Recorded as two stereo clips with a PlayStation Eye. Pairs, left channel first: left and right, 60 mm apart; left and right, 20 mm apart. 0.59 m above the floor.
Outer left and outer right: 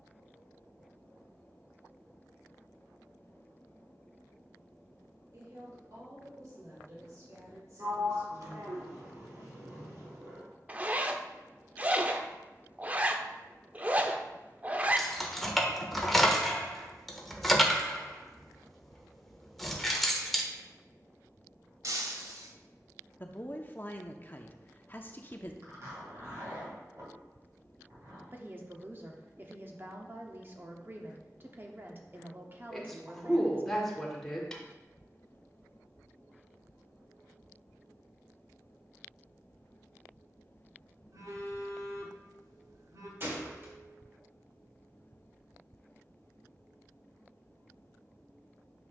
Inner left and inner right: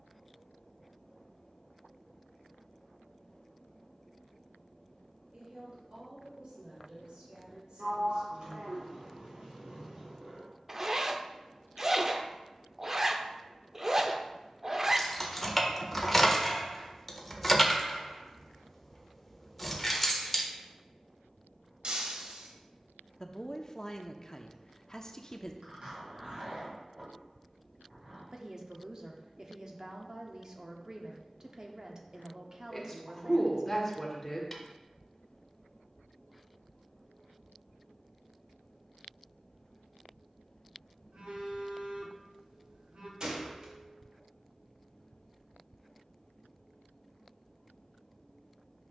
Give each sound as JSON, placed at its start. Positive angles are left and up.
{"t": 5.3, "sound": "a woman speaking", "side_deg": -60, "distance_m": 2.5}
{"t": 7.8, "sound": "a sliding door", "side_deg": -55, "distance_m": 3.0}
{"t": 10.7, "sound": "a zipper", "side_deg": -25, "distance_m": 0.5}
{"t": 15.0, "sound": "keys jangling", "side_deg": 5, "distance_m": 1.2}
{"t": 21.8, "sound": "breaking glass", "side_deg": -60, "distance_m": 1.1}
{"t": 23.2, "sound": "a man speaking", "side_deg": 30, "distance_m": 0.7}
{"t": 25.6, "sound": "a zipper", "side_deg": -50, "distance_m": 3.5}
{"t": 28.3, "sound": "a woman speaking", "side_deg": -35, "distance_m": 1.0}
{"t": 32.7, "sound": "a woman speaking", "side_deg": 5, "distance_m": 1.8}
{"t": 34.5, "sound": "a snare drum", "side_deg": 10, "distance_m": 1.0}
{"t": 41.1, "sound": "a phone buzzing", "side_deg": -60, "distance_m": 1.2}
{"t": 43.2, "sound": "a gunshot", "side_deg": -35, "distance_m": 1.5}